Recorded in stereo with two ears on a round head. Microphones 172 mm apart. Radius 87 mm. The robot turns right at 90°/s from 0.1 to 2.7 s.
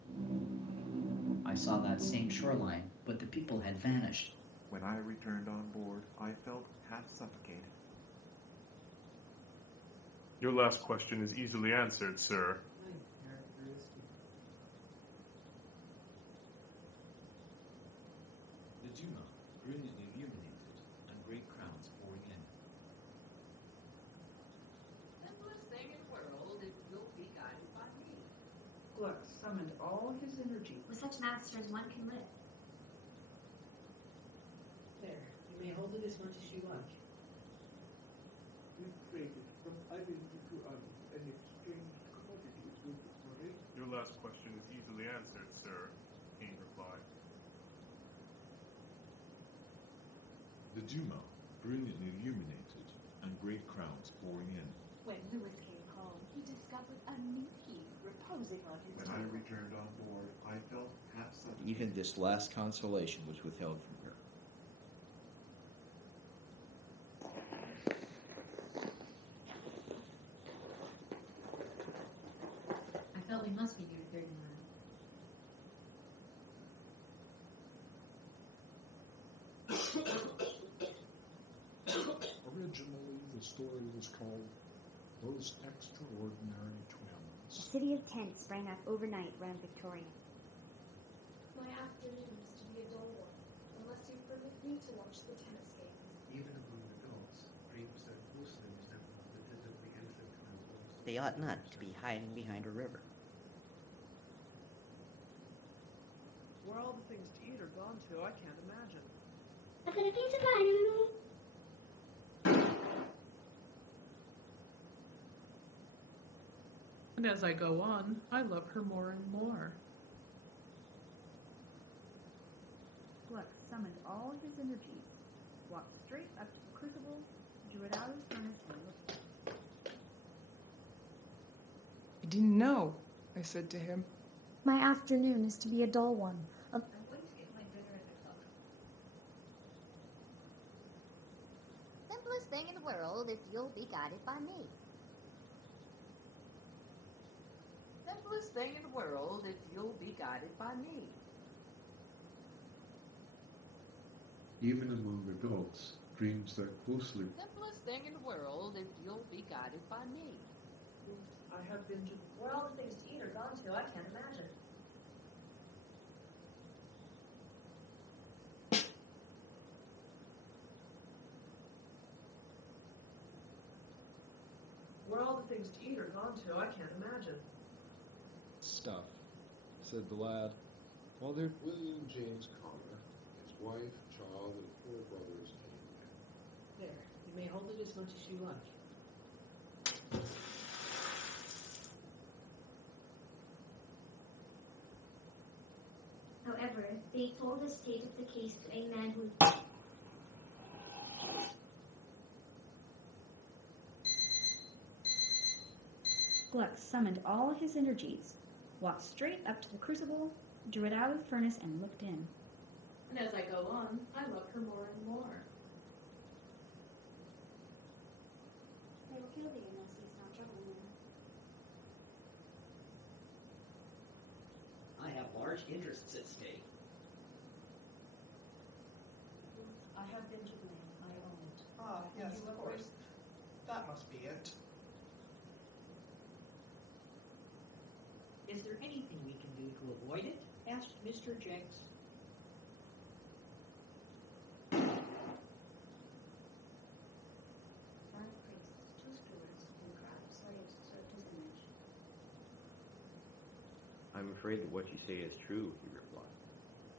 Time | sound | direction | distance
1.4 | a man speaking | straight ahead | 1.7 m
4.7 | a man speaking | 15° left (ahead or behind) | 1.0 m
10.4 | a man speaking | 10° left (ahead or behind) | 0.8 m
12.7 | a man speaking | 65° right (ahead or behind) | 2.5 m
18.8 | a man speaking | 60° left (ahead or behind) | 2.0 m
25.2 | a woman speaking | 75° left (ahead or behind) | 4.5 m
28.9 | a woman speaking | 45° left (ahead or behind) | 2.5 m
30.9 | a woman speaking | 75° left (ahead or behind) | 6.5 m
35.0 | a man speaking | 35° right (ahead or behind) | 4 m
38.8 | a woman speaking | 15° left (ahead or behind) | 2.0 m
43.8 | a man speaking | 10° left (ahead or behind) | 1.1 m
50.7 | a man speaking | 55° left (ahead or behind) | 1.0 m
55.0 | a woman speaking | 25° right (ahead or behind) | 1.9 m
59.0 | a man speaking | 50° left (ahead or behind) | 6.5 m
61.5 | a man speaking | 35° right (ahead or behind) | 0.7 m
67.2 | footsteps | 15° left (ahead or behind) | 1.1 m
73.1 | a woman speaking | 70° left (ahead or behind) | 5.5 m
79.7 | a cough | 85° left | 6 m
82.4 | a man speaking | 20° left (ahead or behind) | 0.8 m
87.6 | a woman speaking | 10° right (ahead or behind) | 0.6 m
91.5 | a woman speaking | 35° left (ahead or behind) | 2.5 m
96.3 | a man speaking | 75° left (ahead or behind) | 4 m
101.1 | a man speaking | centre (ahead or behind) | 0.7 m
106.6 | a woman speaking | 45° left (ahead or behind) | 1.0 m
109.9 | singing | 30° left (ahead or behind) | 0.6 m
112.5 | an explosion | 80° left | 6 m
117.2 | a woman speaking | 55° right (ahead or behind) | 0.8 m
123.3 | a woman speaking | 10° right (ahead or behind) | 1.0 m
127.9 | running footsteps | 30° right (ahead or behind) | 3.5 m
132.2 | a woman speaking | 5° right (ahead or behind) | 0.7 m
134.7 | a woman speaking | 20° right (ahead or behind) | 0.5 m
136.9 | a woman speaking | 55° left (ahead or behind) | 6 m
142.1 | a woman speaking | 20° right (ahead or behind) | 0.6 m
148.1 | a woman speaking | 15° left (ahead or behind) | 1.1 m
154.6 | a man speaking | 55° right (ahead or behind) | 1.1 m
157.4 | a woman speaking | 20° left (ahead or behind) | 0.8 m
161.0 | a woman speaking | 50° left (ahead or behind) | 3.5 m
162.4 | a woman speaking | 20° left (ahead or behind) | 4 m
168.7 | a snare drum | 35° left (ahead or behind) | 0.6 m
175.1 | a woman speaking | 70° left (ahead or behind) | 4 m
178.6 | a man speaking | 30° right (ahead or behind) | 0.7 m
181.6 | a man speaking | 25° left (ahead or behind) | 2.5 m
186.8 | a man speaking | 30° right (ahead or behind) | 2 m
189.8 | a splash | 65° left (ahead or behind) | 1.7 m
196.4 | a woman speaking | 80° left | 4 m
199.4 | a thud | 10° right (ahead or behind) | 1.6 m
204.0 | an alarm clock | 85° left | 5.5 m
206.5 | a woman speaking | 35° right (ahead or behind) | 1.0 m
213.1 | a woman speaking | 50° left (ahead or behind) | 7 m
219.1 | a woman speaking | 30° right (ahead or behind) | 2.5 m
225.0 | a man speaking | 60° left (ahead or behind) | 5.5 m
229.5 | a woman speaking | 35° left (ahead or behind) | 4 m
231.8 | a woman speaking | 5° left (ahead or behind) | 3 m
238.5 | a man speaking | 40° left (ahead or behind) | 2.5 m
244.7 | an explosion | 45° left (ahead or behind) | 4 m
248.1 | a woman speaking | 50° left (ahead or behind) | 3 m
254.1 | a man speaking | 10° left (ahead or behind) | 0.8 m